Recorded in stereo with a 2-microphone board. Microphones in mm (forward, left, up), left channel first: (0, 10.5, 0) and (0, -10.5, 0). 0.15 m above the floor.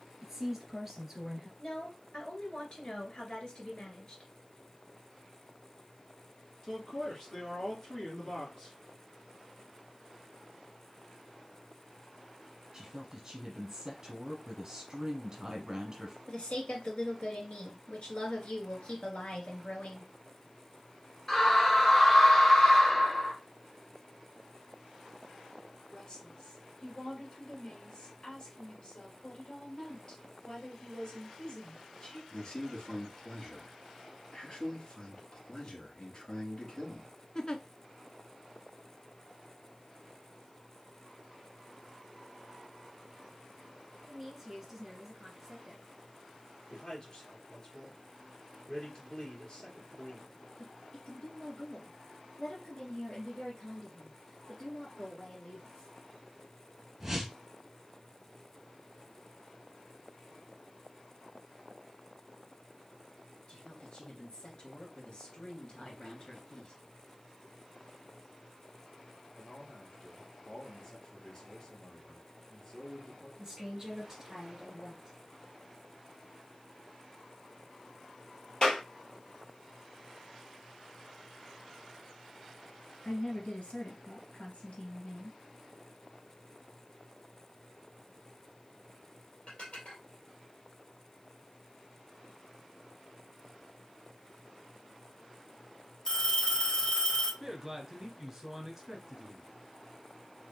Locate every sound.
0.2 s a woman speaking: 15° right (ahead or behind), 3 m
1.6 s a woman speaking: 40° left (ahead or behind), 1.9 m
6.6 s a man speaking: 25° left (ahead or behind), 2.5 m
12.7 s a woman speaking: 25° right (ahead or behind), 1.2 m
16.3 s a woman speaking: 55° left (ahead or behind), 2.5 m
21.3 s a scream: 15° left (ahead or behind), 1.8 m
25.9 s a woman speaking: 30° left (ahead or behind), 3 m
32.3 s a man speaking: 25° left (ahead or behind), 2.5 m
37.4 s a giggle: 30° left (ahead or behind), 0.5 m
44.1 s a woman speaking: 15° right (ahead or behind), 1.2 m
46.7 s a man speaking: 25° left (ahead or behind), 3 m
50.6 s a woman speaking: 20° left (ahead or behind), 2.5 m
57.0 s a whoosh: 10° right (ahead or behind), 1.6 m
63.5 s a woman speaking: 35° left (ahead or behind), 3 m
69.4 s a man speaking: 20° left (ahead or behind), 2.5 m
73.4 s a woman speaking: 15° right (ahead or behind), 1.7 m
78.6 s a clap: 25° left (ahead or behind), 2.5 m
83.0 s a woman speaking: 65° left (ahead or behind), 2 m
89.5 s dishes clattering: 60° left (ahead or behind), 2 m
96.0 s a phone ringing: 30° left (ahead or behind), 2 m
97.4 s a man speaking: 20° right (ahead or behind), 1.5 m